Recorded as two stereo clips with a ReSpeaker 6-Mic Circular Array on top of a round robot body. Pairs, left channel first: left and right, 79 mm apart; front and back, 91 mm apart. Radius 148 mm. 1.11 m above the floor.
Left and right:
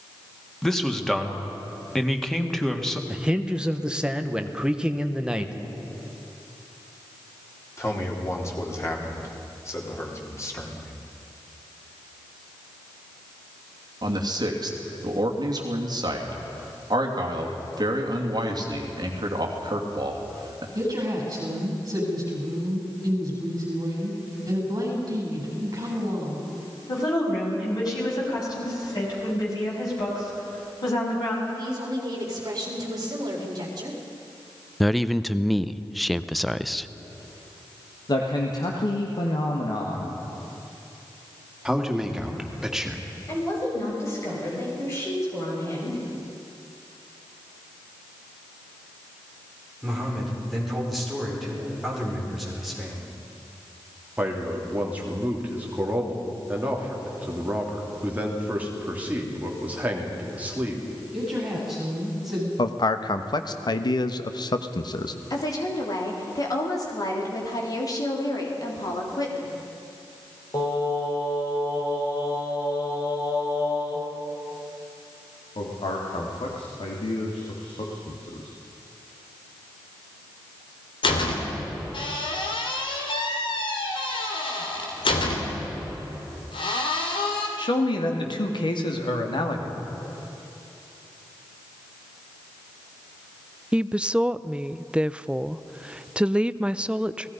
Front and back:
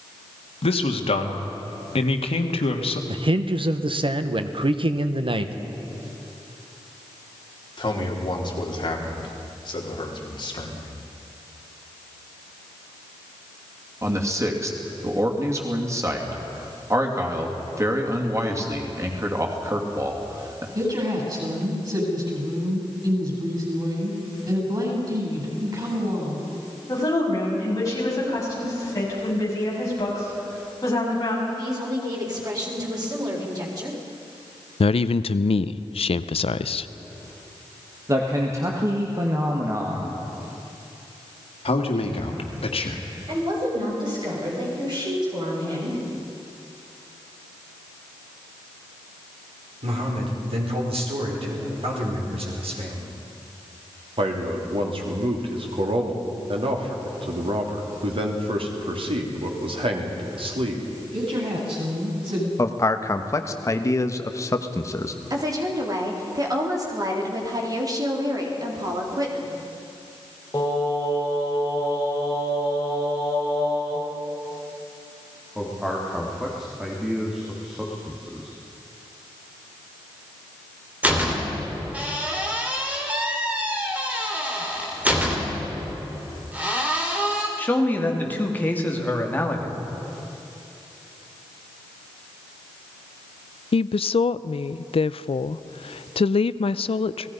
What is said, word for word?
This was done, and he came to himself. The hinges of the sand went creaking in the night. Tell me at once what has happened, said the herdsman sternly. On the sixth, the Orkneys were in sight. Argyle, very unwisely, anchored off Kirkwall. Get your hat, son, said Mister Boone, in his breezy way, and a blank deed, and come along. The little room in which he was accustomed to sit when busy at his books was on the ground. These only gave expression to a similar conjecture. Not even to me, she emphasized. The Kentucky phenomenon. How to make out a tune. And was it not discovered that your sheets were on hand? Muhammad then told the story to other members of his family. Hyder at once removed his koromo and offered it to the robber, who then first perceived what was hanging in his sleeve. Get your hat, son, said... Of our complex ideas of substances. As they turned away, they almost collided with Hideyoshi O'Leary and Paula Quinton. Of our complex ideas of substances. Show me that the two cases are analogous. He besought me, therefore, to leave my solitary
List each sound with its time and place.
0.6 s a man speaking: 5° left, 1.8 m
3.1 s a man speaking: 170° right, 1.3 m
7.8 s a man speaking: 35° left, 4 m
14.0 s a man speaking: 125° right, 2.5 m
20.8 s a woman speaking: 135° right, 9 m
26.9 s a woman speaking: 55° left, 7.5 m
31.5 s a woman speaking: 135° right, 4.5 m
34.8 s a man speaking: straight ahead, 0.6 m
38.1 s a man speaking: 120° left, 2 m
41.6 s a man speaking: 5° right, 2 m
43.3 s a woman speaking: 140° left, 8 m
49.8 s a man speaking: straight behind, 5 m
54.2 s a man speaking: 160° right, 3 m
61.1 s a woman speaking: 175° right, 9.5 m
62.6 s a man speaking: 60° left, 1.2 m
65.3 s a woman speaking: 130° left, 3.5 m
70.5 s singing: 50° left, 4 m
75.5 s a man speaking: 95° left, 2.5 m
81.0 s a door slam: 105° left, 2.5 m
87.6 s a man speaking: 70° left, 2.5 m
93.7 s a woman speaking: 15° right, 0.5 m